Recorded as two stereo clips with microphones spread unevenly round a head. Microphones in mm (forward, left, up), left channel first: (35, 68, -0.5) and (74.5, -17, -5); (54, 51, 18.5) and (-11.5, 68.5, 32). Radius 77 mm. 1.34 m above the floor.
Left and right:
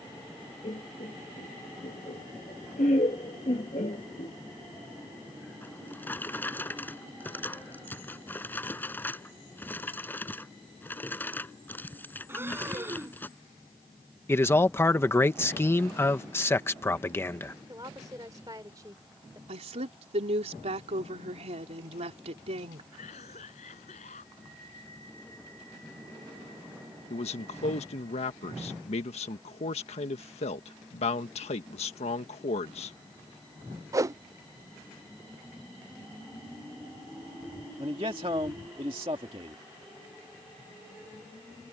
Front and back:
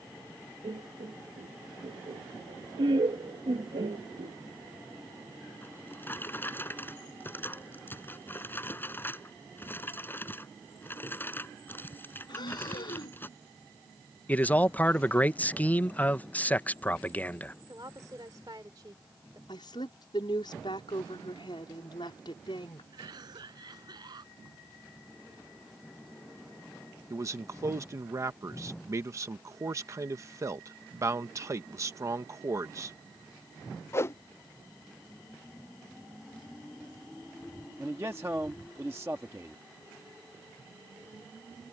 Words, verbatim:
It is all part of a great scheme of sex propaganda. I slipped the noose back over her head and left it dangling. It was enclosed in wrappers made of some coarse kind of felt, bound tight with strong cords. When it gets home, it is suffocated.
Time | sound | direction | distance
0.6 | laughter | 155° left | ?
5.6 | a drawer | 45° left | ?
12.3 | breathing | straight ahead | ?
14.3 | a man speaking | 50° left | ?
17.7 | a woman speaking | 135° right | ?
19.5 | a woman speaking | 65° right | ?
22.9 | a cough | 145° left | ?
27.1 | a man speaking | 115° left | ?
33.9 | a whoosh | 25° right | ?
37.8 | a man speaking | 125° right | ?